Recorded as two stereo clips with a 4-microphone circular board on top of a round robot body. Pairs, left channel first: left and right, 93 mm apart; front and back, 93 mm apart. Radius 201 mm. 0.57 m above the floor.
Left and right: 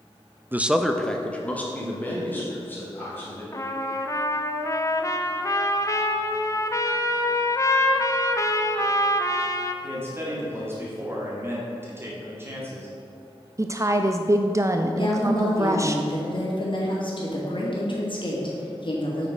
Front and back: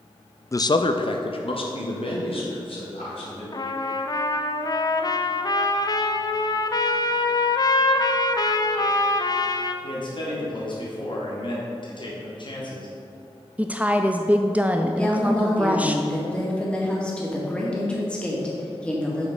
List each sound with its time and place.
0.5 s a man speaking: 35° right, 0.6 m; by 3.4 s 20° left, 4 m
3.5 s a trumpet: 40° left, 0.8 m
9.8 s a man speaking: 25° right, 2 m
13.6 s a woman speaking: 115° right, 0.7 m
15.0 s a woman speaking: 75° left, 2 m